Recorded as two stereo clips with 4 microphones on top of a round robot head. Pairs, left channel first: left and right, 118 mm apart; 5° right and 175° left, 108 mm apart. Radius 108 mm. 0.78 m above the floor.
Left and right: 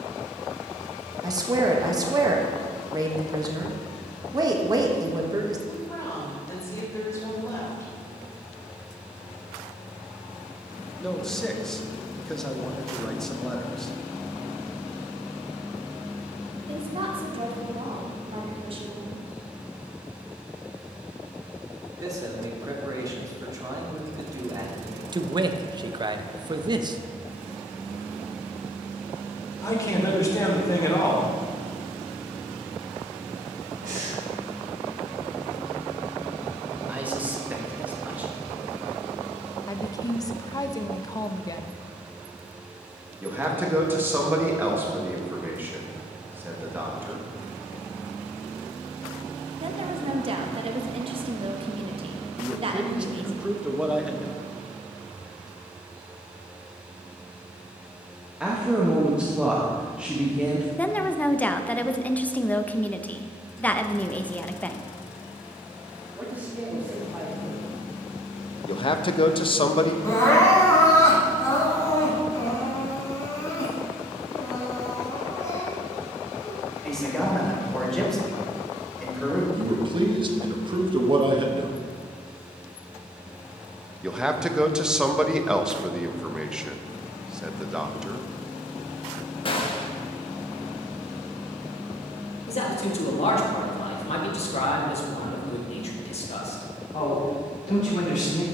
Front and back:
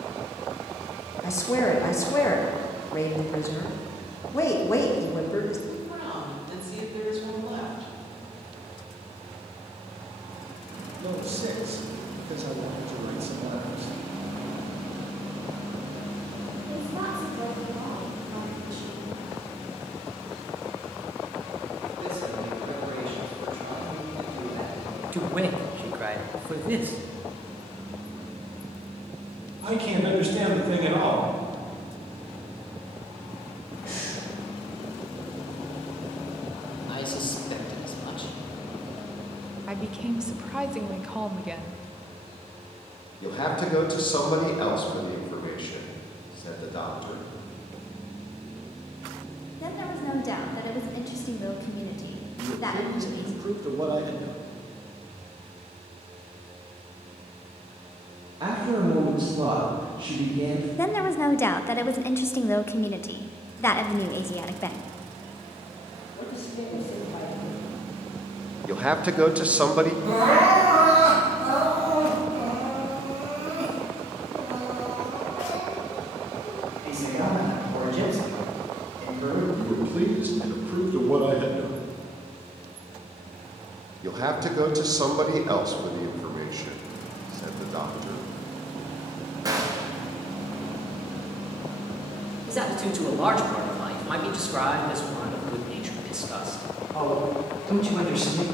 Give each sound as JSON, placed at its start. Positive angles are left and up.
{"t": 1.2, "sound": "a woman speaking", "azimuth_deg": -55, "distance_m": 1.2}
{"t": 5.7, "sound": "a woman speaking", "azimuth_deg": 155, "distance_m": 4.0}
{"t": 11.0, "sound": "a man speaking", "azimuth_deg": 175, "distance_m": 1.3}
{"t": 16.7, "sound": "a woman speaking", "azimuth_deg": -130, "distance_m": 2.0}
{"t": 22.0, "sound": "a man speaking", "azimuth_deg": -150, "distance_m": 2.0}
{"t": 25.1, "sound": "a man speaking", "azimuth_deg": -120, "distance_m": 0.7}
{"t": 29.6, "sound": "a man speaking", "azimuth_deg": 150, "distance_m": 2.5}
{"t": 33.8, "sound": "breathing", "azimuth_deg": -80, "distance_m": 2.5}
{"t": 36.9, "sound": "a man speaking", "azimuth_deg": -15, "distance_m": 1.2}
{"t": 39.7, "sound": "a woman speaking", "azimuth_deg": 95, "distance_m": 0.7}
{"t": 43.2, "sound": "a man speaking", "azimuth_deg": -20, "distance_m": 1.5}
{"t": 49.6, "sound": "a woman speaking", "azimuth_deg": -60, "distance_m": 1.0}
{"t": 52.4, "sound": "a man speaking", "azimuth_deg": -165, "distance_m": 1.2}
{"t": 58.4, "sound": "a woman speaking", "azimuth_deg": -165, "distance_m": 1.3}
{"t": 60.8, "sound": "a woman speaking", "azimuth_deg": 30, "distance_m": 0.6}
{"t": 66.2, "sound": "a man speaking", "azimuth_deg": -15, "distance_m": 1.6}
{"t": 68.7, "sound": "a man speaking", "azimuth_deg": 100, "distance_m": 0.8}
{"t": 70.0, "sound": "crying", "azimuth_deg": 155, "distance_m": 2.0}
{"t": 76.8, "sound": "a man speaking", "azimuth_deg": 175, "distance_m": 3.0}
{"t": 79.5, "sound": "a man speaking", "azimuth_deg": -120, "distance_m": 1.4}
{"t": 84.0, "sound": "a man speaking", "azimuth_deg": -170, "distance_m": 1.0}
{"t": 89.5, "sound": "a gunshot", "azimuth_deg": 125, "distance_m": 1.2}
{"t": 92.5, "sound": "a man speaking", "azimuth_deg": 90, "distance_m": 1.9}
{"t": 96.9, "sound": "a man speaking", "azimuth_deg": 85, "distance_m": 3.0}